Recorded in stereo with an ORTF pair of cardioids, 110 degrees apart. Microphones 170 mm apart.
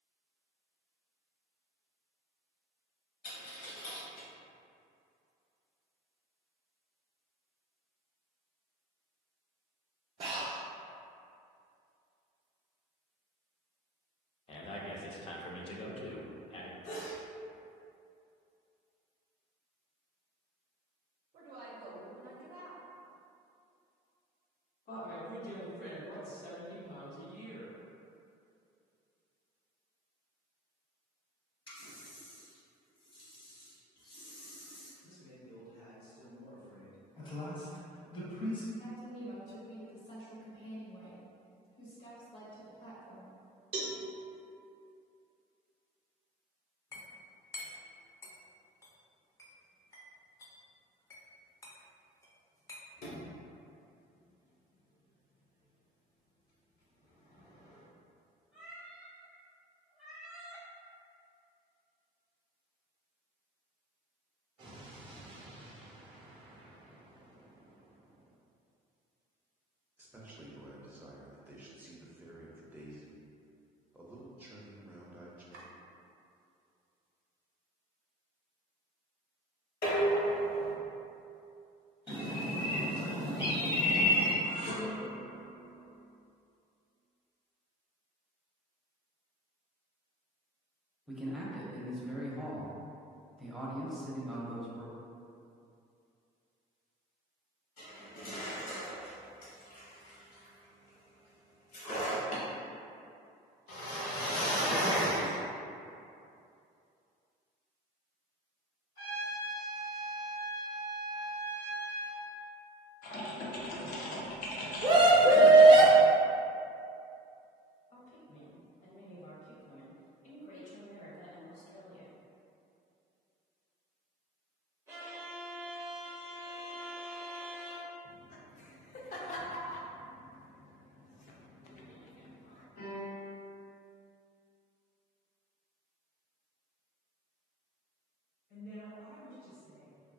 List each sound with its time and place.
3.2 s a dropped coin: 60° left, 1.0 m
10.2 s breathing: 35° right, 0.7 m
14.5 s a man speaking: 35° left, 0.5 m
16.9 s a sneeze: 55° left, 0.8 m
21.3 s a woman speaking: 60° right, 0.6 m
24.9 s a woman speaking: 65° left, 1.2 m
31.7 s a running tap: 30° left, 0.8 m
35.0 s a man speaking: 70° left, 1.3 m
37.2 s a man speaking: 30° left, 0.8 m
38.8 s a woman speaking: 60° left, 0.9 m
43.7 s a cowbell: 35° right, 0.7 m
46.9 s a clink: 20° left, 0.5 m
53.0 s a sliding door: 65° left, 1.3 m
58.5 s a cat meowing: 5° right, 0.7 m
64.6 s an explosion: 30° right, 0.6 m
70.0 s a man speaking: 10° right, 0.6 m
75.5 s chopping: 55° right, 0.6 m
79.8 s dishes clattering: 60° left, 1.0 m
82.1 s a bird: 30° left, 0.7 m
84.4 s dishes clattering: 50° left, 0.6 m
91.1 s a man speaking: straight ahead, 0.7 m
97.8 s cutlery clinking: 60° left, 0.9 m
102.3 s tapping: 60° left, 0.9 m
103.7 s a whoosh: 65° left, 1.2 m
109.0 s a trumpet: 70° left, 1.0 m
113.0 s typing on a keyboard: 60° left, 0.5 m
114.8 s a scream: 25° right, 0.6 m
117.9 s a woman speaking: 45° left, 0.8 m
124.9 s a violin: 15° right, 0.6 m
128.1 s laughter: 50° left, 0.6 m
132.8 s a piano: 65° left, 1.2 m
138.5 s a woman speaking: 70° left, 1.4 m